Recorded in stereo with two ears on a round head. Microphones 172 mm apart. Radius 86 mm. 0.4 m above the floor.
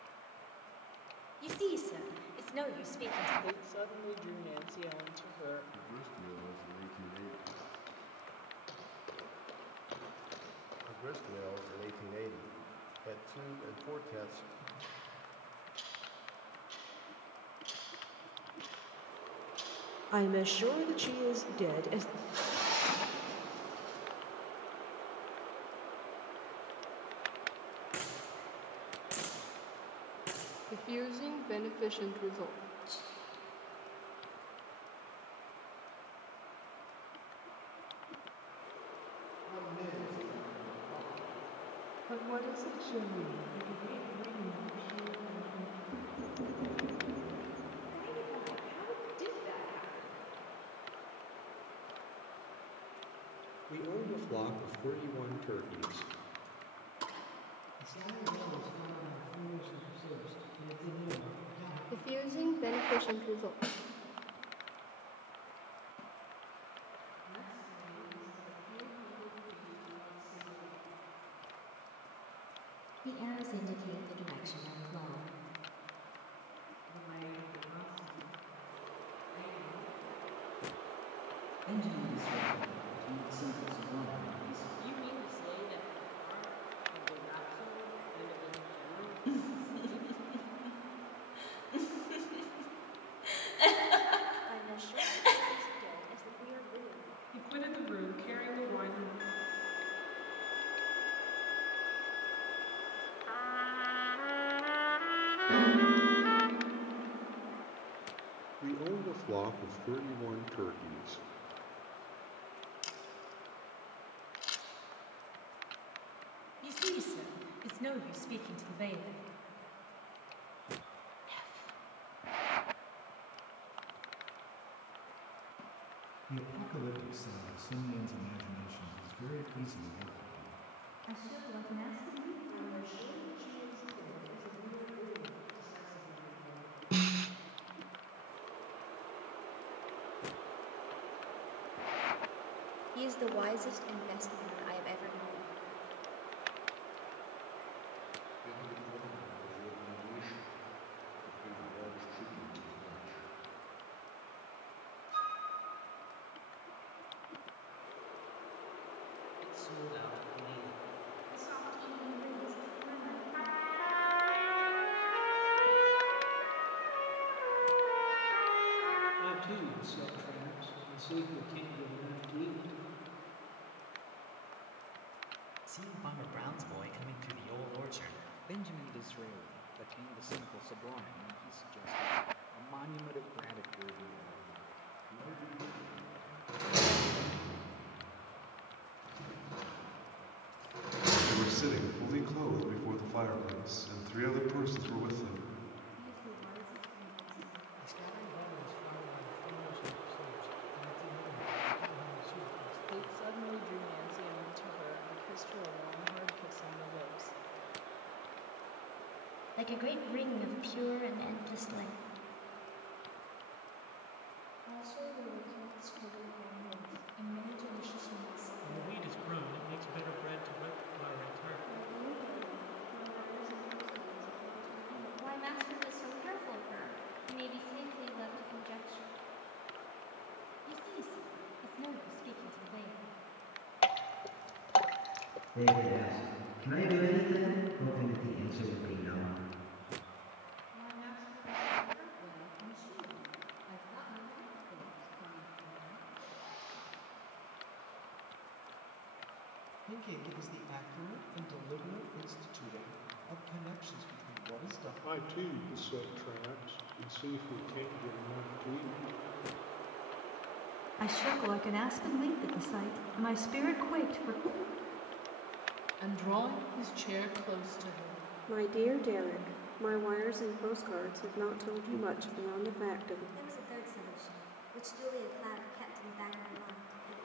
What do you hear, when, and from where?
1.4 s a woman speaking: centre (ahead or behind), 1.4 m
3.4 s a woman speaking: 40° left (ahead or behind), 1.1 m
5.7 s a man speaking: 70° left (ahead or behind), 2.5 m
7.5 s running footsteps: 65° left (ahead or behind), 6.5 m; by 11.7 s 25° left (ahead or behind), 6.5 m
10.9 s a man speaking: 15° right (ahead or behind), 1.3 m
14.6 s ticking: 45° right (ahead or behind), 7.5 m
20.1 s a woman speaking: 35° right (ahead or behind), 1.0 m
22.2 s a zipper: 70° right (ahead or behind), 6 m
27.9 s a dropped coin: 45° right (ahead or behind), 3 m
30.7 s a woman speaking: 5° right (ahead or behind), 0.9 m
32.9 s whispering: 25° left (ahead or behind), 4 m
39.5 s a man speaking: centre (ahead or behind), 7 m
42.1 s a woman speaking: 30° right (ahead or behind), 3 m
43.5 s a woman speaking: 10° left (ahead or behind), 10 m
45.9 s knocking: 70° right (ahead or behind), 2.5 m
47.9 s a woman speaking: 40° left (ahead or behind), 8 m
53.7 s a man speaking: 40° left (ahead or behind), 1.6 m
55.8 s a pop: 75° right (ahead or behind), 4.5 m
57.8 s a man speaking: 65° left (ahead or behind), 8 m
61.9 s a woman speaking: 10° left (ahead or behind), 1.1 m
63.6 s a snare drum: 10° left (ahead or behind), 1.6 m
67.2 s a woman speaking: 25° left (ahead or behind), 7 m
73.0 s a woman speaking: 20° left (ahead or behind), 3.5 m
76.9 s a woman speaking: 60° left (ahead or behind), 4.5 m
81.7 s a man speaking: 70° right (ahead or behind), 5.5 m
84.8 s a man speaking: 30° left (ahead or behind), 4.5 m
89.3 s a giggle: 35° left (ahead or behind), 1.8 m
94.5 s a woman speaking: 45° right (ahead or behind), 1.6 m
97.3 s a woman speaking: 65° left (ahead or behind), 3 m
99.2 s a violin: 65° left (ahead or behind), 1.1 m
103.3 s a trumpet: 10° left (ahead or behind), 0.8 m
105.5 s a piano: 55° right (ahead or behind), 0.8 m
108.6 s a man speaking: 20° right (ahead or behind), 0.9 m
112.8 s a camera shutter: 85° left, 1.0 m
116.6 s a woman speaking: 50° right (ahead or behind), 2 m
121.3 s whispering: 30° right (ahead or behind), 1.5 m
126.3 s a man speaking: 60° left (ahead or behind), 2.5 m
131.1 s a woman speaking: 45° right (ahead or behind), 3 m
132.5 s a woman speaking: 50° left (ahead or behind), 8 m
136.9 s a snare drum: 50° right (ahead or behind), 0.8 m
142.9 s a woman speaking: 50° right (ahead or behind), 1.3 m
148.4 s a man speaking: 5° right (ahead or behind), 7 m
155.1 s a flute: 60° right (ahead or behind), 5.5 m
159.4 s a man speaking: 55° left (ahead or behind), 3 m
161.3 s a woman speaking: 70° right (ahead or behind), 5 m
163.3 s a trumpet: 40° left (ahead or behind), 5.5 m
169.2 s a man speaking: 40° left (ahead or behind), 4 m
175.7 s a man speaking: 55° right (ahead or behind), 2 m
178.5 s a man speaking: 5° left (ahead or behind), 0.8 m
183.8 s a man speaking: 30° right (ahead or behind), 5.5 m
185.6 s a rattle: 25° right (ahead or behind), 6 m
191.3 s a man speaking: 60° right (ahead or behind), 3 m
196.0 s a woman speaking: 65° right (ahead or behind), 3.5 m
197.8 s a man speaking: 60° left (ahead or behind), 2 m
202.9 s a woman speaking: 40° right (ahead or behind), 1.4 m
209.6 s a woman speaking: 60° left (ahead or behind), 2 m
214.7 s a woman speaking: 50° right (ahead or behind), 6.5 m
218.6 s a man speaking: 55° left (ahead or behind), 2.5 m
221.7 s a woman speaking: 60° right (ahead or behind), 2 m
225.2 s a woman speaking: 10° right (ahead or behind), 2.5 m
230.7 s a woman speaking: 30° left (ahead or behind), 3 m
233.8 s dripping: 30° left (ahead or behind), 0.6 m
235.6 s a man speaking: 60° left (ahead or behind), 5.5 m
240.7 s a woman speaking: 40° right (ahead or behind), 3.5 m
242.2 s a woman speaking: 25° right (ahead or behind), 6 m
246.2 s a zipper: 10° left (ahead or behind), 10 m
249.9 s a man speaking: 30° right (ahead or behind), 2.5 m
255.0 s a man speaking: 25° left (ahead or behind), 1.5 m
261.0 s a woman speaking: 5° right (ahead or behind), 1.2 m
264.4 s a whoosh: 30° right (ahead or behind), 5 m
266.0 s a woman speaking: 45° right (ahead or behind), 2.0 m
268.5 s a woman speaking: 10° right (ahead or behind), 1.0 m
273.4 s a woman speaking: 25° right (ahead or behind), 1.9 m